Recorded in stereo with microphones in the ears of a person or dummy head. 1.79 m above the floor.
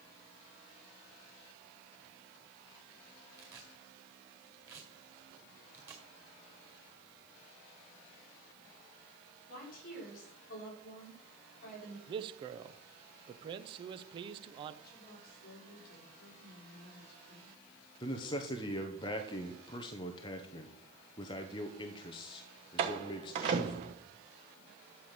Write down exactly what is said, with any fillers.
Why tears, beloved one? Cried the This girl, the prince who was pleased to honor the necessity of backing personal attachment with ideal interests is what makes the difference.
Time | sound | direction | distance
3.4 | tearing paper | 15° right (ahead or behind) | 2 m
9.5 | a woman speaking | 50° left (ahead or behind) | 7.5 m
12.1 | a man speaking | 30° right (ahead or behind) | 0.8 m
14.8 | a woman speaking | 50° left (ahead or behind) | 7 m
18.0 | a man speaking | 25° left (ahead or behind) | 1.2 m
22.8 | a door slam | 35° right (ahead or behind) | 1.0 m